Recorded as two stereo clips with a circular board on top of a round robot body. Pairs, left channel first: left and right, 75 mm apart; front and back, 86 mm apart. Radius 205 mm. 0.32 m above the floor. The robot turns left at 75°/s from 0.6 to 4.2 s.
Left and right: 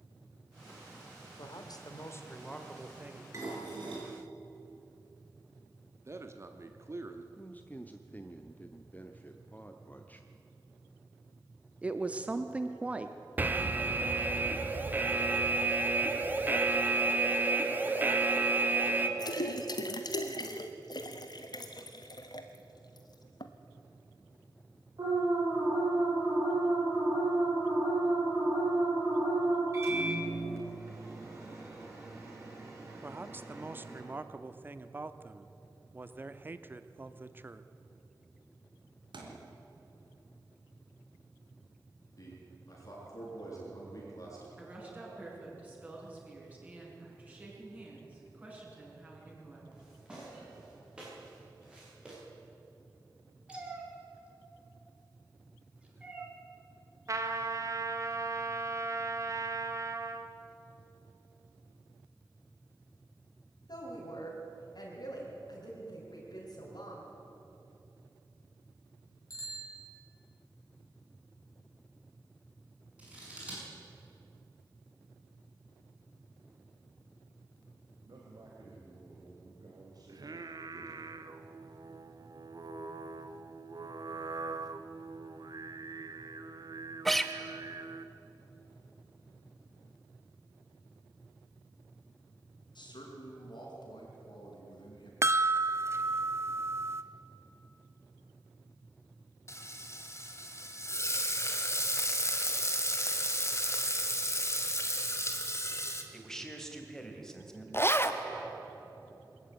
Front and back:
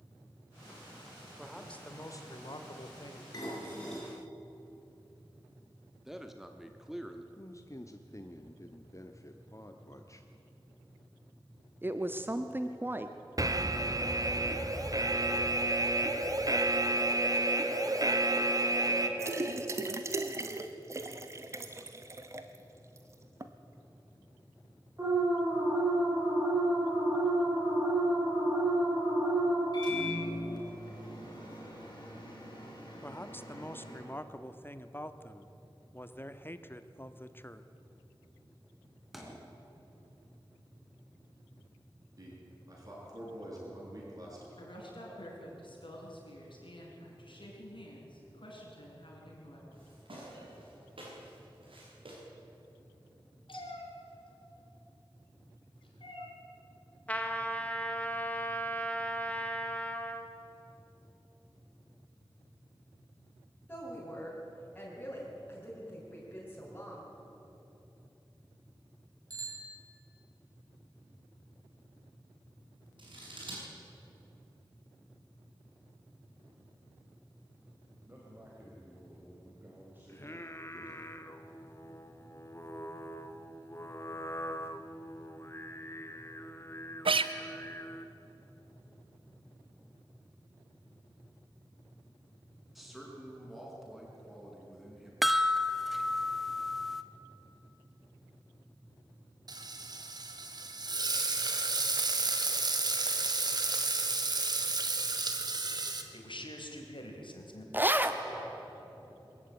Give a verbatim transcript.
Perhaps the most remarkable thing... That is not made clear. Coonskin's opinion didn't benefit Pod much. It was something quite... Perhaps the most remarkable thing about them was their hatred of the church. I fought four boys in one week last week. I rushed out barefoot, dispelled his fears, and, after shaking hands, questioned him how he knew it. Though we were, and really, I didn't think we'd been so long. Certain moth-like quality within him. It was sheer stupidity since...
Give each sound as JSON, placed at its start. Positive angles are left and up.
{"t": 1.4, "sound": "a man speaking", "azimuth_deg": 100, "distance_m": 2.0}
{"t": 3.3, "sound": "dishes clattering", "azimuth_deg": -40, "distance_m": 5.5}
{"t": 6.0, "sound": "a man speaking", "azimuth_deg": -95, "distance_m": 1.4}
{"t": 7.4, "sound": "a man speaking", "azimuth_deg": 30, "distance_m": 1.2}
{"t": 11.8, "sound": "a woman speaking", "azimuth_deg": -145, "distance_m": 1.1}
{"t": 13.4, "sound": "an alarm", "azimuth_deg": -145, "distance_m": 1.7}
{"t": 19.2, "sound": "a splash", "azimuth_deg": 125, "distance_m": 0.6}
{"t": 25.0, "sound": "an alarm", "azimuth_deg": -120, "distance_m": 8.0}
{"t": 29.7, "sound": "a microwave", "azimuth_deg": -35, "distance_m": 7.0}
{"t": 33.0, "sound": "a man speaking", "azimuth_deg": -45, "distance_m": 1.1}
{"t": 39.1, "sound": "a thud", "azimuth_deg": -90, "distance_m": 3.0}
{"t": 42.2, "sound": "a man speaking", "azimuth_deg": 135, "distance_m": 6.5}
{"t": 44.6, "sound": "a woman speaking", "azimuth_deg": -20, "distance_m": 6.0}
{"t": 49.7, "sound": "footsteps", "azimuth_deg": -165, "distance_m": 9.0}
{"t": 53.5, "sound": "a cat meowing", "azimuth_deg": -15, "distance_m": 3.0}
{"t": 57.1, "sound": "a trumpet", "azimuth_deg": -65, "distance_m": 1.9}
{"t": 63.7, "sound": "a woman speaking", "azimuth_deg": 75, "distance_m": 3.5}
{"t": 69.3, "sound": "a bicycle bell", "azimuth_deg": 130, "distance_m": 4.5}
{"t": 73.0, "sound": "scissors", "azimuth_deg": -160, "distance_m": 6.5}
{"t": 78.0, "sound": "a man speaking", "azimuth_deg": -115, "distance_m": 3.0}
{"t": 80.1, "sound": "singing", "azimuth_deg": -60, "distance_m": 1.1}
{"t": 87.0, "sound": "a guitar", "azimuth_deg": 180, "distance_m": 0.7}
{"t": 92.8, "sound": "a man speaking", "azimuth_deg": 95, "distance_m": 5.0}
{"t": 95.2, "sound": "a chime", "azimuth_deg": -90, "distance_m": 1.3}
{"t": 99.5, "sound": "frying", "azimuth_deg": 145, "distance_m": 1.6}
{"t": 106.1, "sound": "a man speaking", "azimuth_deg": 10, "distance_m": 3.0}
{"t": 107.7, "sound": "a zipper", "azimuth_deg": 125, "distance_m": 1.3}